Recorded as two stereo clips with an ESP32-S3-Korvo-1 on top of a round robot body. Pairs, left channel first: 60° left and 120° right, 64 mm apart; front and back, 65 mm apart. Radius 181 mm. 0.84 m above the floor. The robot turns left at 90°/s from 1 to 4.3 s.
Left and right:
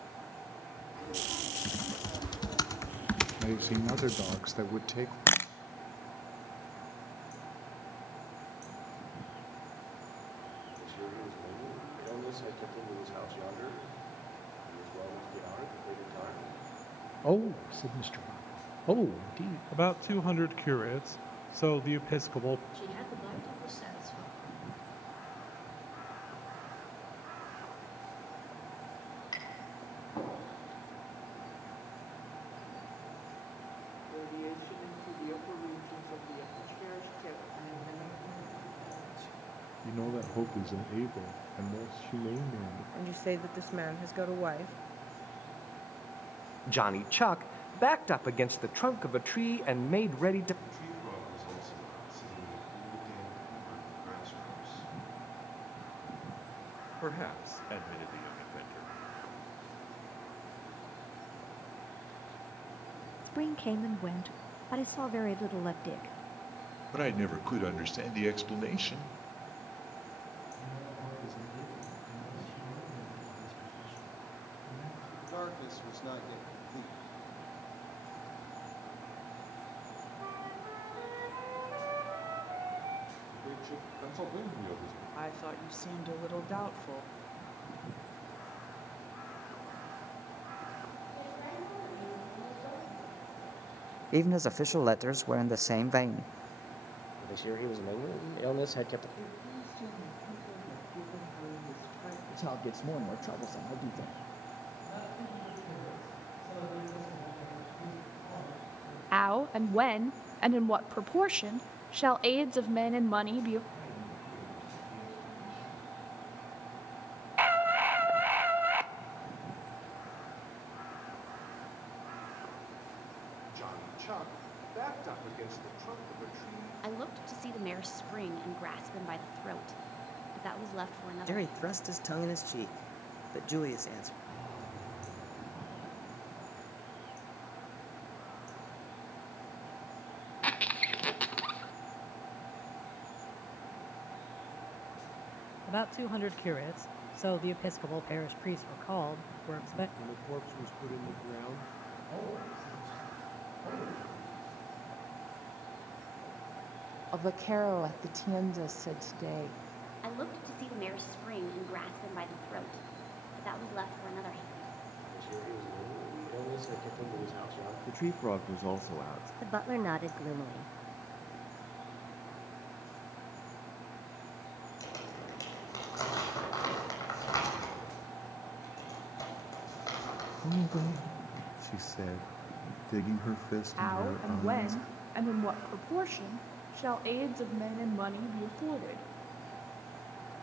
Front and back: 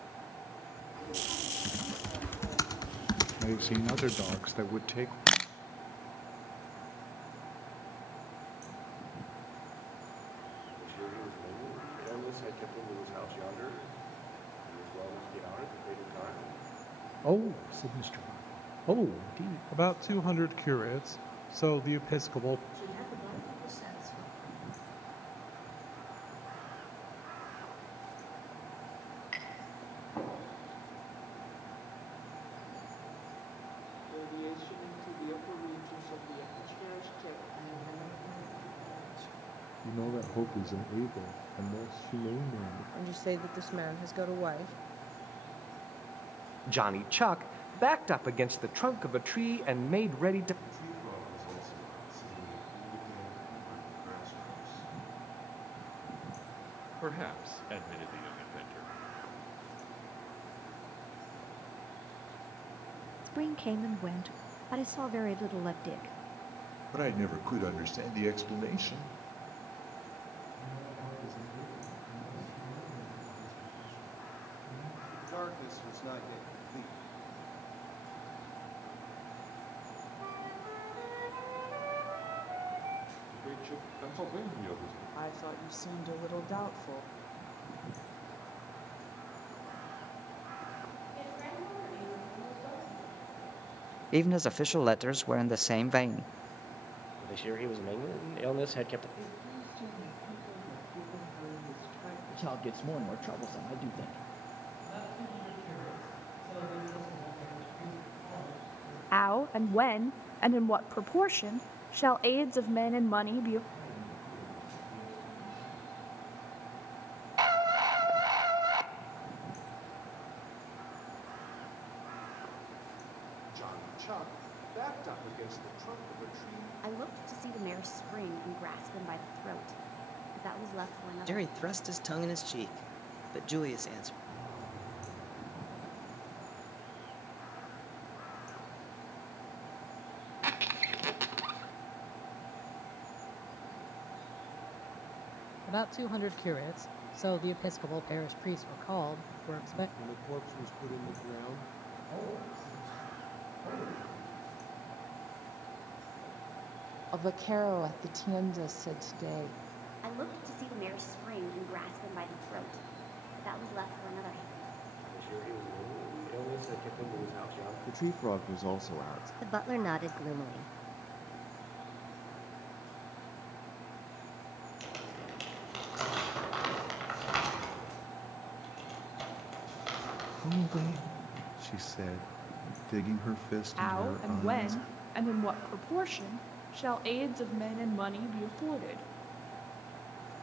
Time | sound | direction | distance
1.6 | typing on a keyboard | 120° left | 0.6 m
3.4 | a man speaking | 45° right | 1.0 m
5.3 | a camera shutter | 70° left | 0.7 m
10.7 | a man speaking | 130° right | 3.5 m
17.2 | a man speaking | 130° left | 0.7 m
19.7 | a man speaking | 20° left | 0.7 m
22.7 | a woman speaking | 140° left | 4.5 m
29.3 | tapping | 65° left | 5.5 m
34.1 | a woman speaking | 10° left | 2.5 m
37.5 | a woman speaking | 160° right | 6 m
39.8 | a man speaking | 15° right | 0.7 m
42.9 | a woman speaking | 175° right | 0.7 m
46.7 | a man speaking | 120° left | 0.7 m
50.6 | a man speaking | 145° left | 9.5 m
57.0 | a man speaking | 110° left | 1.3 m
63.2 | a woman speaking | 120° left | 0.6 m
66.9 | a man speaking | 145° left | 1.5 m
70.6 | a man speaking | 150° left | 8.5 m
75.2 | a man speaking | 45° left | 1.9 m
80.2 | a flute | 150° right | 2 m
83.3 | a man speaking | 110° right | 2.5 m
85.2 | a woman speaking | 15° right | 1.3 m
91.1 | a woman speaking | 80° left | 5 m
94.1 | a man speaking | 100° right | 0.6 m
97.2 | a man speaking | 75° left | 0.9 m
99.2 | a woman speaking | 115° left | 2 m
102.3 | a man speaking | 65° left | 1.4 m
104.8 | a man speaking | 85° left | 6 m
109.1 | a woman speaking | 45° right | 0.6 m
113.7 | a man speaking | 165° left | 7 m
117.4 | a scream | straight behind | 1.4 m
123.5 | a man speaking | 165° right | 3.5 m
126.8 | a woman speaking | 145° left | 1.3 m
131.3 | a man speaking | 80° left | 0.9 m
134.2 | a zipper | 140° left | 5 m
140.4 | a squeak | 130° left | 0.6 m
145.7 | a man speaking | 15° left | 0.5 m
150.0 | a man speaking | 15° left | 0.9 m
152.1 | a man speaking | 170° right | 5.5 m
157.1 | a woman speaking | 165° right | 0.7 m
160.0 | a woman speaking | 130° left | 2.5 m
165.0 | a man speaking | 125° right | 4 m
167.9 | a man speaking | 10° left | 0.6 m
169.4 | a woman speaking | 110° right | 0.7 m
174.8 | crumpling | 95° left | 6.5 m
180.4 | a man speaking | 90° left | 1.0 m
183.8 | a woman speaking | 95° right | 1.2 m